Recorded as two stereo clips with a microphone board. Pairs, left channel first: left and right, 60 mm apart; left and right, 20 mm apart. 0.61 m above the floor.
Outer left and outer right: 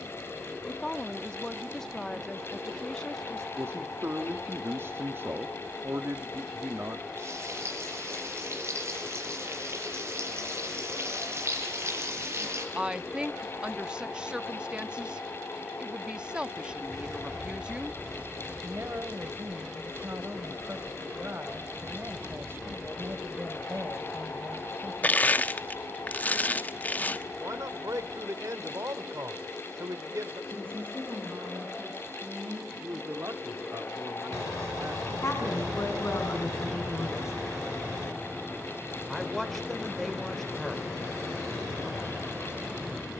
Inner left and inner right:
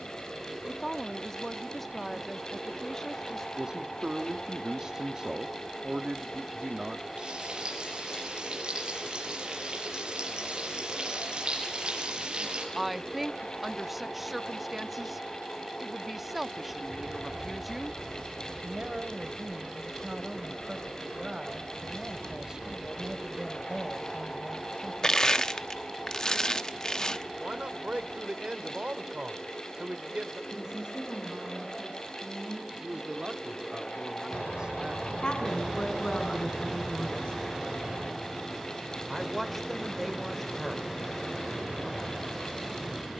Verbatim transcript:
The following is what he describes as efficacious response. Was he thoroughly convinced himself, or did he, he not? I think, under such circumstances, it would be selfish in me to refuse you. The narrow ravine was not only perfectly dry, but manifestly had never been abed under that temperature. Why not break through the ends of all the columns so we could get to. You consider my such scheme? He was reluctant about going under the passage. Happiness works well under such conditions. I watched them and they watched her.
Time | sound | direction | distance
0.7 | a woman speaking | 10° left (ahead or behind) | 0.7 m
3.6 | a man speaking | 40° right (ahead or behind) | 1.3 m
7.2 | frying | 45° right (ahead or behind) | 8 m
12.8 | a woman speaking | 15° right (ahead or behind) | 0.6 m
18.6 | a man speaking | 40° right (ahead or behind) | 2.5 m
25.0 | crushing | 30° left (ahead or behind) | 1.3 m
27.4 | a man speaking | 60° right (ahead or behind) | 1.9 m
30.5 | a woman speaking | 35° right (ahead or behind) | 5.5 m
32.8 | a man speaking | 50° right (ahead or behind) | 1.4 m
35.2 | a woman speaking | 50° left (ahead or behind) | 6.5 m
39.1 | a man speaking | 5° left (ahead or behind) | 2.5 m